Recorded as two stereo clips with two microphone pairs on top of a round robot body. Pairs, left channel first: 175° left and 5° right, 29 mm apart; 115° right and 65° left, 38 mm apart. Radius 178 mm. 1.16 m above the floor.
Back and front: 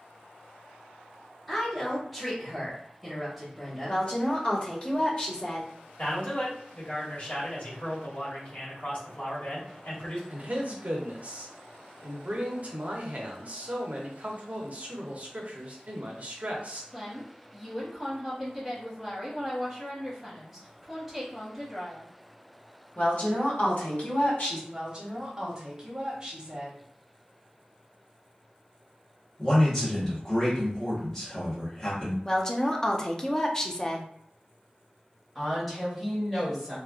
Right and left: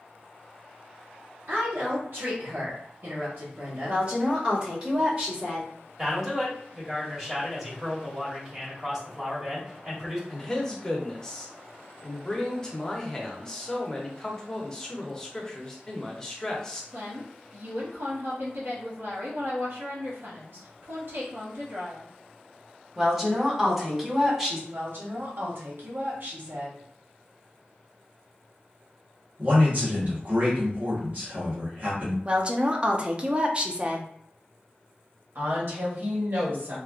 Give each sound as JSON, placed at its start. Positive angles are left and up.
{"t": 1.5, "sound": "a woman speaking", "azimuth_deg": 85, "distance_m": 1.6}
{"t": 3.9, "sound": "a woman speaking", "azimuth_deg": 125, "distance_m": 1.7}
{"t": 6.0, "sound": "a man speaking", "azimuth_deg": 140, "distance_m": 1.8}
{"t": 10.3, "sound": "a man speaking", "azimuth_deg": -45, "distance_m": 0.7}
{"t": 16.9, "sound": "a woman speaking", "azimuth_deg": 85, "distance_m": 1.5}
{"t": 22.9, "sound": "a woman speaking", "azimuth_deg": 145, "distance_m": 1.9}
{"t": 24.7, "sound": "a woman speaking", "azimuth_deg": 65, "distance_m": 1.1}
{"t": 29.4, "sound": "a man speaking", "azimuth_deg": 105, "distance_m": 1.3}
{"t": 32.2, "sound": "a woman speaking", "azimuth_deg": 115, "distance_m": 0.8}
{"t": 35.4, "sound": "a woman speaking", "azimuth_deg": 95, "distance_m": 1.5}